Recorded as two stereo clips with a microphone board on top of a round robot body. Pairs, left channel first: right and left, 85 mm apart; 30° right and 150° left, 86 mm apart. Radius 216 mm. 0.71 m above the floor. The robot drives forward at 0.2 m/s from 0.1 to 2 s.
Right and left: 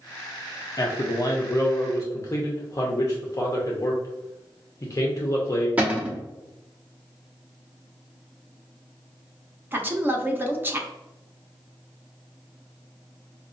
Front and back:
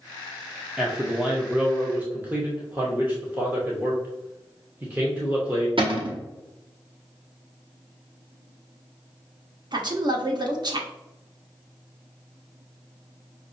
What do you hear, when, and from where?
0.8 s a man speaking: 125° right, 0.7 m; by 5.7 s 145° right, 0.8 m
5.8 s a cupboard door: 160° left, 0.8 m
9.7 s a woman speaking: 150° left, 1.0 m